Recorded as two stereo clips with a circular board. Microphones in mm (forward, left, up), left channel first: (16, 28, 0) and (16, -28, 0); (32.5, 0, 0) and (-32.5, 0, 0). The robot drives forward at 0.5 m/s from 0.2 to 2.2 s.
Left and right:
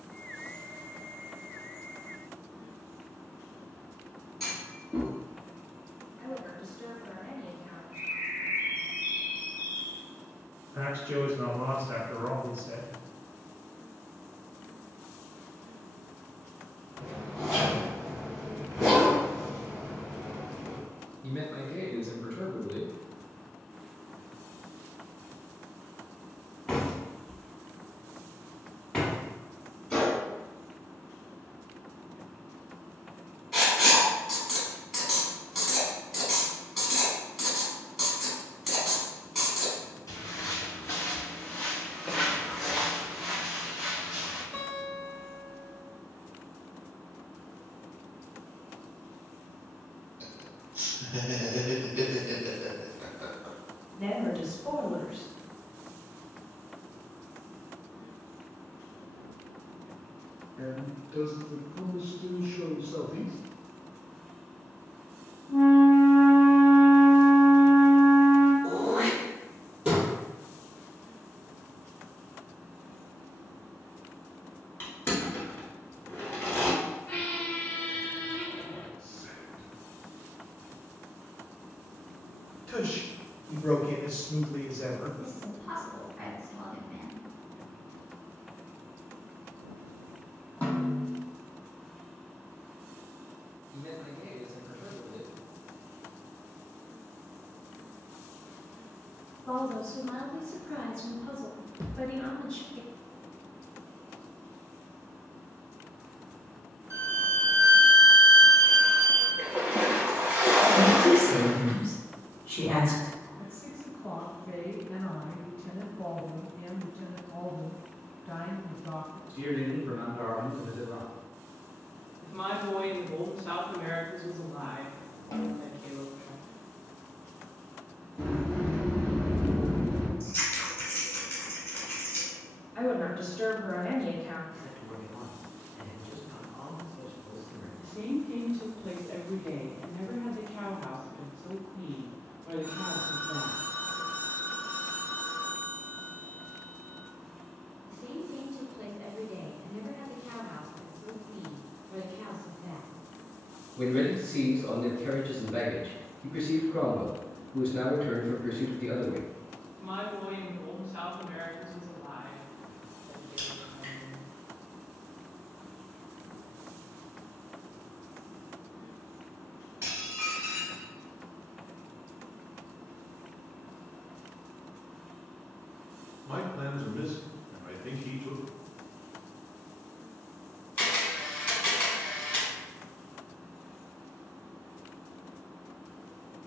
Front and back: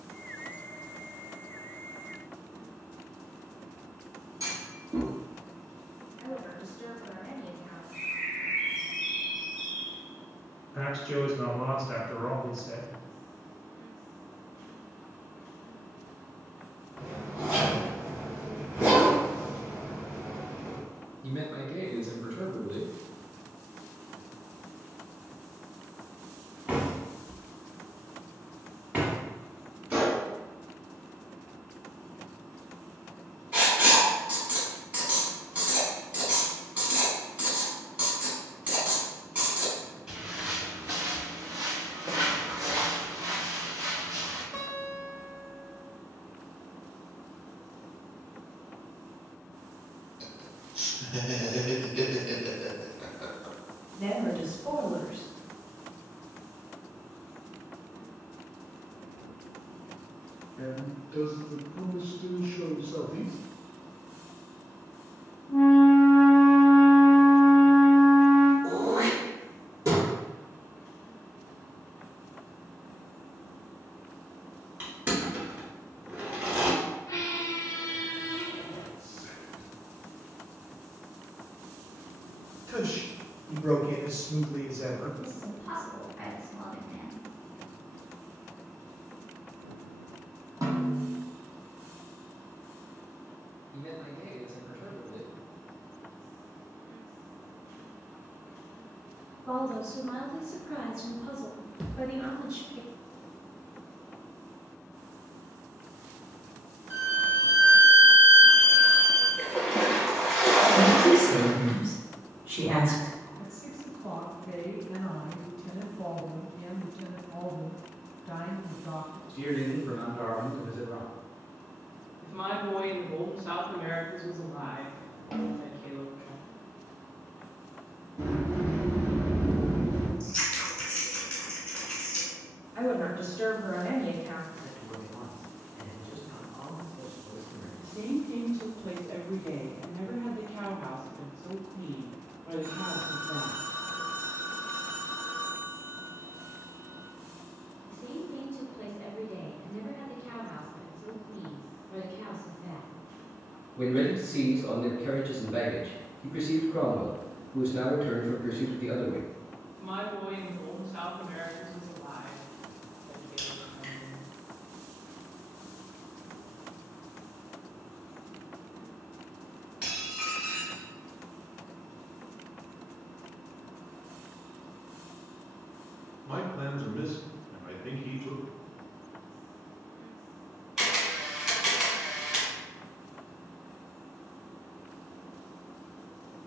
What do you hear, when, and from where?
4.4 s a clunk: 175° left, 1.2 m
6.2 s a woman speaking: 145° left, 1.2 m
7.9 s a bird: 105° right, 1.3 m
10.7 s a man speaking: 105° right, 1.3 m
17.0 s a zipper: 175° left, 1.5 m
21.2 s a man speaking: 120° left, 1.7 m
26.7 s a door slam: 150° left, 0.7 m
29.9 s a gunshot: 145° left, 1.0 m
33.5 s writing: 175° left, 1.0 m
40.1 s footsteps: 105° left, 0.9 m; by 44.4 s 165° right, 2.0 m
44.5 s a guitar: 155° left, 1.8 m
50.2 s laughter: 110° right, 1.5 m
54.0 s a woman speaking: 175° right, 1.2 m
60.6 s a man speaking: 150° right, 1.3 m
65.5 s a flute: 65° right, 0.6 m
68.6 s throat clearing: 160° right, 1.6 m
74.8 s crushing: 125° left, 1.0 m
77.1 s a squeak: 35° left, 0.5 m
79.0 s whispering: 70° left, 1.6 m
82.7 s a man speaking: 160° left, 1.7 m
85.2 s a woman speaking: straight behind, 1.7 m
90.6 s a snare drum: 150° left, 1.0 m
93.7 s a man speaking: 155° right, 1.9 m
99.5 s a woman speaking: 130° left, 1.7 m
101.8 s a thud: 95° right, 1.2 m
106.9 s a violin: 120° right, 1.2 m
109.4 s a splash: 95° right, 1.0 m
110.7 s a woman speaking: 145° left, 2.0 m
113.4 s a woman speaking: 85° left, 1.3 m
119.3 s a man speaking: 125° right, 1.6 m
122.2 s a woman speaking: 145° left, 1.2 m
125.3 s a snare drum: 90° left, 0.8 m
128.2 s a sliding door: 165° left, 1.7 m
130.2 s scissors: 65° left, 0.9 m
132.8 s a woman speaking: 155° left, 1.3 m
134.5 s a man speaking: 175° right, 1.5 m
137.8 s a woman speaking: 155° left, 1.9 m
142.6 s a phone ringing: 135° right, 1.6 m
147.9 s a woman speaking: 155° right, 1.6 m
153.8 s a man speaking: 130° left, 1.4 m
159.7 s a woman speaking: 125° right, 1.8 m
163.4 s a crack: 95° right, 1.5 m
169.8 s dishes clattering: 110° right, 1.3 m
176.2 s a man speaking: 155° right, 1.4 m
180.8 s a camera shutter: 105° left, 1.4 m